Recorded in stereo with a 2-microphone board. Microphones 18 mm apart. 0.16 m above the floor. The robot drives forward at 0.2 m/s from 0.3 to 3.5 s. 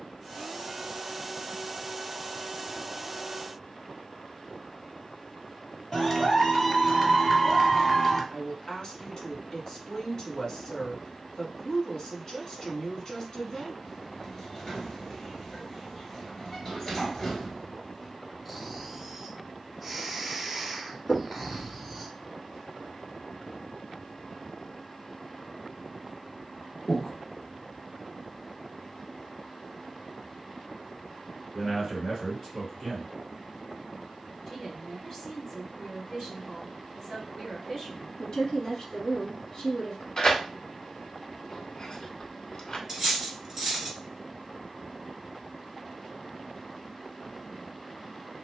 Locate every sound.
5.9 s a clap: 15° left (ahead or behind), 0.9 m
8.3 s a woman speaking: 35° left (ahead or behind), 1.3 m
13.8 s a sliding door: 15° left (ahead or behind), 1.6 m
18.4 s snoring: 10° right (ahead or behind), 0.7 m
21.1 s knocking: 40° left (ahead or behind), 1.3 m
26.9 s breathing: 20° left (ahead or behind), 1.0 m
31.5 s a man speaking: 15° left (ahead or behind), 2.0 m
34.5 s a woman speaking: 30° left (ahead or behind), 1.8 m
38.2 s a woman speaking: 40° left (ahead or behind), 1.2 m
40.2 s tearing paper: 40° left (ahead or behind), 0.6 m
42.9 s cutlery clinking: 15° right (ahead or behind), 1.2 m